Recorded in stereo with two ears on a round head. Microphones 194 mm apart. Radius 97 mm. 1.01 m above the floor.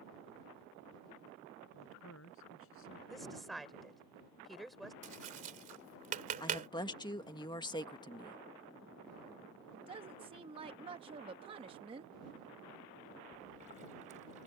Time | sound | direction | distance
1.7 | a woman speaking | 65° left (ahead or behind) | ?
3.1 | a woman speaking | centre (ahead or behind) | ?
5.0 | tapping | 40° right (ahead or behind) | ?
6.4 | a woman speaking | 20° left (ahead or behind) | ?
9.7 | a woman speaking | 25° right (ahead or behind) | ?
13.3 | a splash | 35° right (ahead or behind) | ?